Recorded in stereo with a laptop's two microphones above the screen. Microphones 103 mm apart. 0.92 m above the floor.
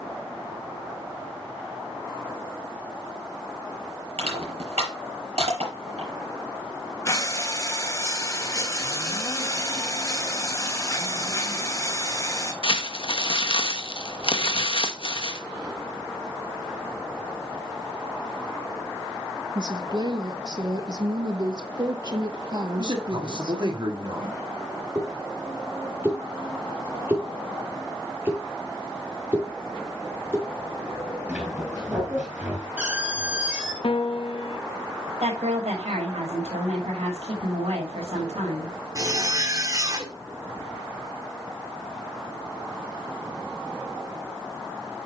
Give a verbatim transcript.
Missus Blaylock, sir, is one of those fortunate powers. Is it possible they heard you on? That girl that Harry hasn't told may perhaps keep him away for some time.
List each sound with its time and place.
4.2 s crushing: 80° right, 5 m
7.0 s breathing: 30° left (ahead or behind), 1.1 m
12.6 s crumpling: 55° left (ahead or behind), 1.3 m
19.6 s a woman speaking: 45° right (ahead or behind), 1.1 m
22.8 s a man speaking: 50° right (ahead or behind), 1.8 m
24.9 s a pop: 20° right (ahead or behind), 3.5 m
31.3 s a squeak: 15° right (ahead or behind), 2.5 m
33.8 s a piano: 65° left (ahead or behind), 0.7 m
35.2 s a woman speaking: 85° right, 5 m
39.0 s a zipper: 35° right (ahead or behind), 1.7 m